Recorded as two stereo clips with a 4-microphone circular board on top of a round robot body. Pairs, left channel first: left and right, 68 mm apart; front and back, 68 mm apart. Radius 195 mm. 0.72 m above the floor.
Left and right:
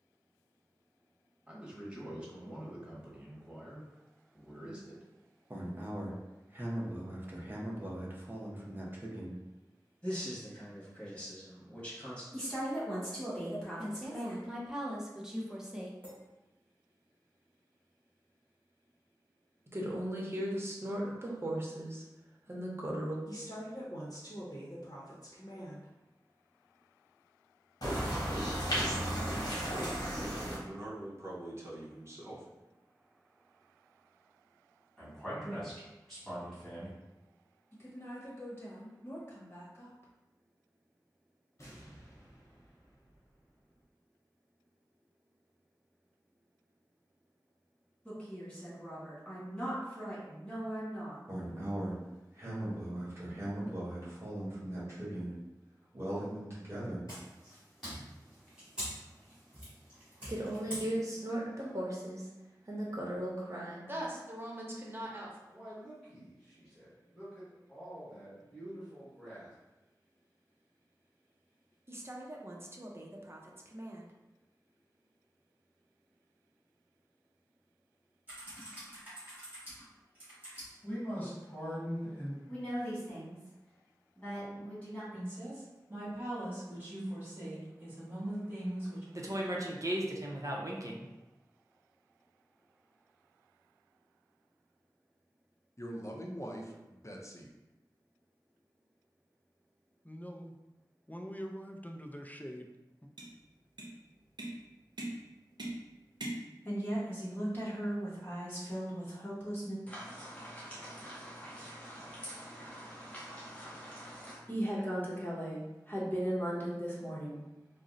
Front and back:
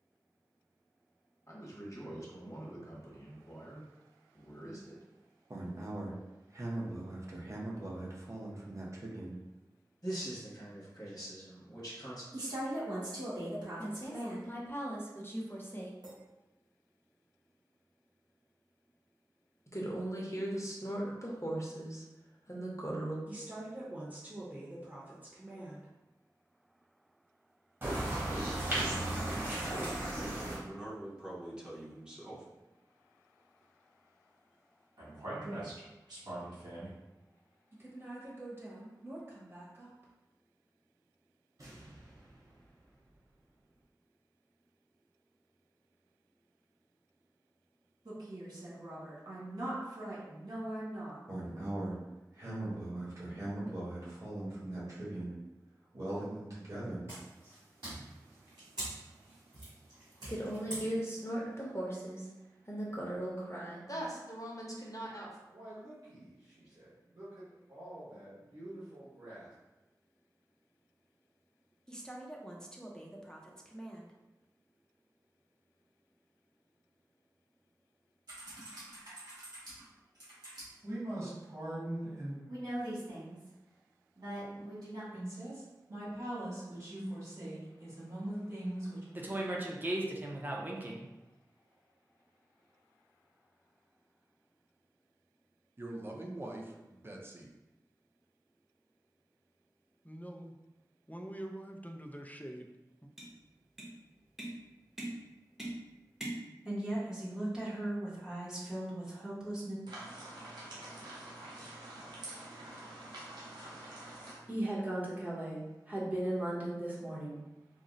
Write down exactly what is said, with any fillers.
I was rejoiced when one of the company inquired, "Where is it?" For an hour, hammer blow after hammer blow had fallen from that tribune. This is the kind of criticism which constitutes... He started at once to obey the prophet's command. My palace which you forsake. He could only hear the snort of the horses and the guttural... He started at once to obey the prophet's command. Bernard will probably tell you himself. I'm quite dressed, responded Fanny. He could neither go down nor come back up. Look here, said Robert, I'm not frightened. No, I'm not. For an hour, hammer blow after hammer blow had fallen from that tribune, welding them together. He could only hear the snort of the horses and the guttural cry. Thus, the Romans could not out... Why, looky, she said. Look at all that beautiful grass. He started at once to obey the prophet's command. We must pardon and... We know these things, but we do nothing. Says, my palace which you forsake is among the things which... The toy merchant gazed at him without winking. Your loving wife, Betsy. No, when we arrived under their shade. And yet, as he looked at her with eyes filled with hopelessness, he had gone to Calais, had been in London this morning.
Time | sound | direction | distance
1.5 | a man speaking | 20° right | 1.4 m
5.5 | a man speaking | 145° right | 0.8 m
10.0 | a man speaking | 20° left | 1.1 m
12.3 | a woman speaking | 175° left | 1.8 m
13.8 | a woman speaking | 15° right | 0.8 m
16.0 | a clink | 150° right | 1.2 m
19.7 | a woman speaking | 40° right | 0.8 m
23.3 | a woman speaking | 115° left | 0.8 m
27.8 | a bird | 120° left | 0.8 m
30.7 | a man speaking | 105° right | 0.9 m
35.0 | a man speaking | 175° left | 1.8 m
37.7 | a woman speaking | 140° left | 1.2 m
41.6 | an explosion | 140° left | 0.9 m
48.0 | a woman speaking | 165° left | 1.5 m
51.3 | a man speaking | 140° right | 1.5 m
57.1 | footsteps | 130° left | 0.8 m
60.2 | a woman speaking | 50° right | 0.7 m
63.9 | a woman speaking | 35° right | 0.8 m
65.5 | a man speaking | straight behind | 1.4 m
71.9 | a woman speaking | 75° right | 0.7 m
78.3 | typing on a keyboard | 155° right | 1.7 m
80.8 | a man speaking | 150° left | 1.4 m
82.5 | a woman speaking | 170° left | 1.6 m
85.1 | a woman speaking | 150° right | 1.8 m
89.2 | a woman speaking | 120° right | 0.7 m
95.8 | a man speaking | 130° left | 0.6 m
100.0 | a man speaking | 45° left | 0.5 m
103.2 | tapping | 95° right | 0.6 m
106.7 | a woman speaking | 105° left | 1.1 m
109.9 | frying | 160° left | 0.5 m
114.5 | a woman speaking | 130° left | 1.0 m